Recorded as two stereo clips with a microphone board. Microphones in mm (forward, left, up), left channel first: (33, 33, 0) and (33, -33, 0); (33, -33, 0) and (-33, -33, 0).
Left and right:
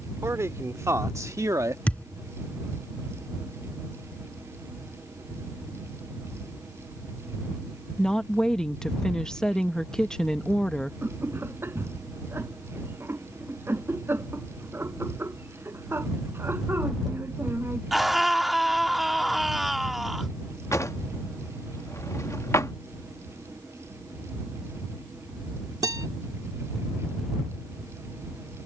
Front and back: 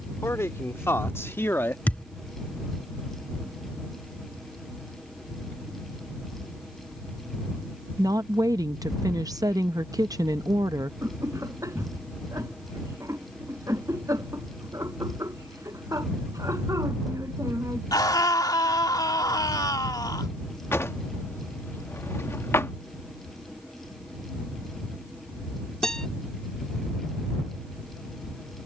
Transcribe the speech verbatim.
Heart-aching thoughts. Here I... Not waiting to finish setting her kitchen in order, ah!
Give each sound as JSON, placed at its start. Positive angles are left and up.
{"t": 0.2, "sound": "a man speaking", "azimuth_deg": -45}
{"t": 1.9, "sound": "a thud", "azimuth_deg": 40}
{"t": 8.0, "sound": "a woman speaking", "azimuth_deg": 170}
{"t": 11.0, "sound": "laughter", "azimuth_deg": -145}
{"t": 17.9, "sound": "a scream", "azimuth_deg": 0}
{"t": 20.7, "sound": "a drawer", "azimuth_deg": 50}
{"t": 25.8, "sound": "a guitar", "azimuth_deg": -80}